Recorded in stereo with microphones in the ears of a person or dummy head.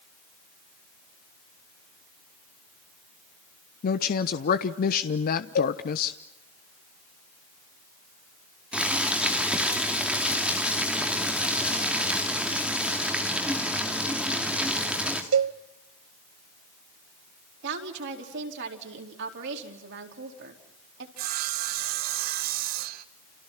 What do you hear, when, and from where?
3.8 s a woman speaking: 55° left (ahead or behind), 1.0 m
5.5 s a cowbell: 55° left (ahead or behind), 0.9 m
8.7 s boiling: 10° right (ahead or behind), 2.5 m
15.3 s a cowbell: 85° right, 0.7 m
17.6 s a woman speaking: 70° right (ahead or behind), 4.5 m
21.2 s sawing: 60° right (ahead or behind), 0.8 m